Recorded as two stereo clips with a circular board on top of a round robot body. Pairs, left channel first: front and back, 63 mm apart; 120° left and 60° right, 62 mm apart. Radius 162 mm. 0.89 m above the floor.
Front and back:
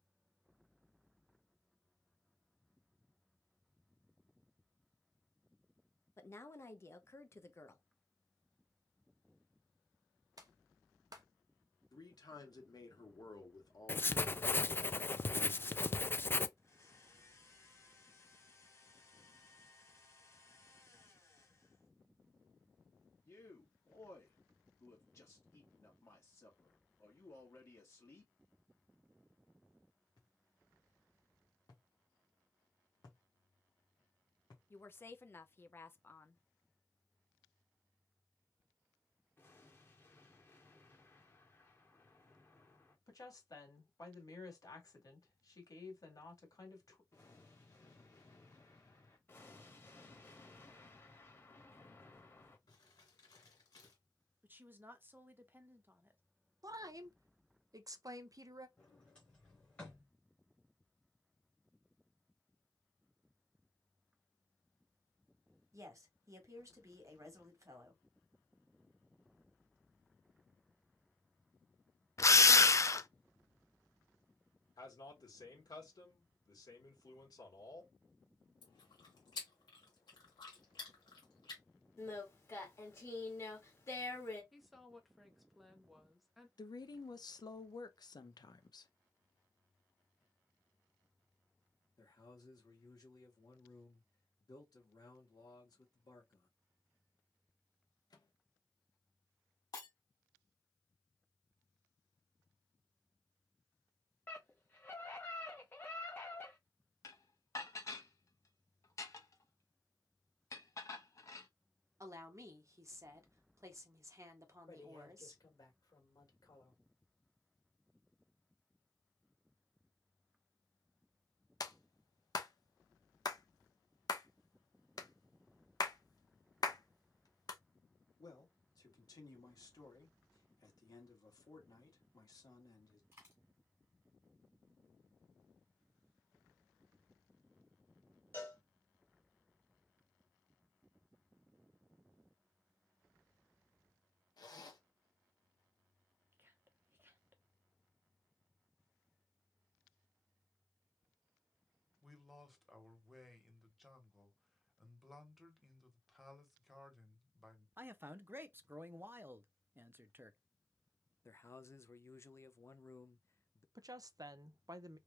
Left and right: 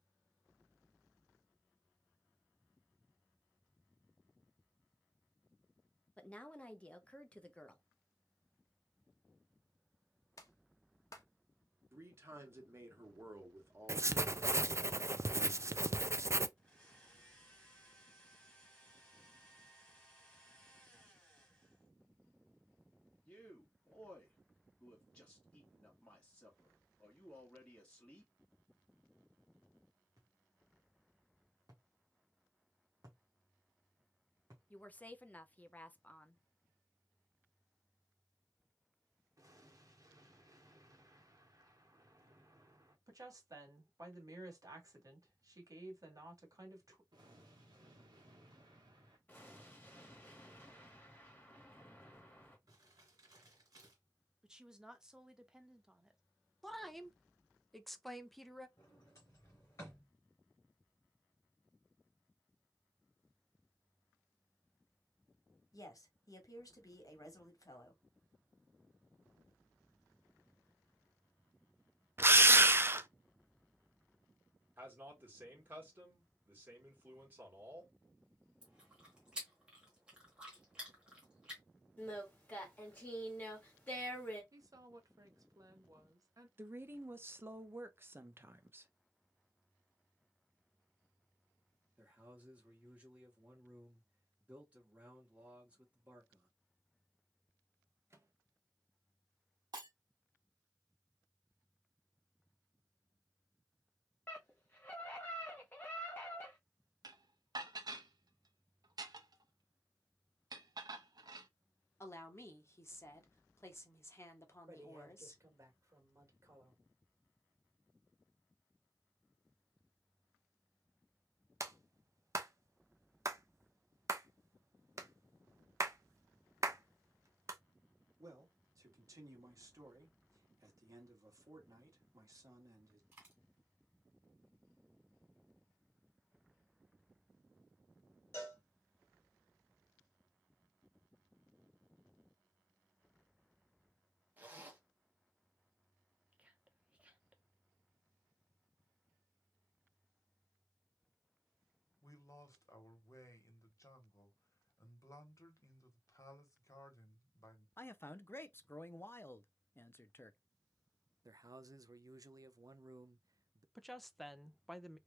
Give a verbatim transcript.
But now an idea occurred to the girl. Three times it made her whirl with all You, boy, who have just eaten up my supper, are you already asleep? You were safe enough, he rasped on. But just then, by the merest accident, she gave the knot a kind of tw- But she was not solely dependent on it. Slime! Exclaimed Peter. Yes, he appears to be a resolute fellow. Has not the same custom, the same influence on all? Mocha and Tino, they're it. He saw what Frank's plan was. And the reading was slow work sometimes. Their houses were usually of one room, built of round logs with the bark on. Allow me, he said, placing his hand upon but the oars. But he had just come back from Monte Carlo. Well, to continue my story, at the end of a fortnight, my son and his... We lost our way in the jungle and blundered into the palace garden by... I have found grapes growing wild, answered Turk. Their houses were usually of one room. But just then, by the...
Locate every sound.
6.2 s a woman speaking: 50° left, 0.8 m
10.4 s a clap: 155° left, 1.0 m
11.9 s a man speaking: 10° right, 1.5 m
13.9 s writing: 40° right, 0.5 m
16.6 s a blender: 45° left, 2 m
23.2 s a man speaking: 45° left, 1.4 m
30.2 s a thud: 20° right, 0.6 m
34.7 s a woman speaking: 55° left, 0.7 m
39.4 s an explosion: 50° right, 1.4 m
43.1 s a woman speaking: 30° right, 1.8 m
47.1 s an explosion: 45° right, 0.7 m
49.3 s an explosion: 55° left, 1.7 m
52.7 s crumpling: 25° right, 1.8 m
54.4 s a woman speaking: 135° right, 1.1 m
56.6 s a woman speaking: 155° right, 0.6 m
58.8 s a sliding door: 75° left, 0.8 m
65.7 s a woman speaking: 145° left, 1.8 m
72.2 s a drill: 20° right, 0.6 m
74.8 s a man speaking: straight ahead, 1.5 m
78.6 s chewing: 15° left, 1.3 m
82.0 s singing: 50° left, 1.5 m
84.5 s a woman speaking: 90° right, 0.8 m
86.6 s a woman speaking: 5° right, 0.7 m
92.0 s a man speaking: 5° left, 1.4 m
98.1 s a microwave: 15° right, 1.0 m
99.7 s breaking glass: 35° right, 1.0 m
104.3 s a scream: 60° left, 0.8 m
107.0 s dishes clattering: 40° right, 0.8 m
112.0 s a woman speaking: 155° left, 1.3 m
114.7 s a man speaking: 20° right, 1.8 m
121.6 s a clap: 20° right, 0.9 m
128.2 s a man speaking: 20° right, 1.5 m
133.1 s a dropped coin: 125° right, 1.4 m
138.3 s a cowbell: 65° left, 1.3 m
144.4 s a zipper: straight ahead, 1.3 m
146.3 s whispering: 130° right, 1.3 m
152.0 s a man speaking: 90° left, 1.4 m
157.8 s a man speaking: 145° left, 0.6 m
161.2 s a man speaking: 45° right, 0.5 m
163.8 s a woman speaking: 150° right, 0.5 m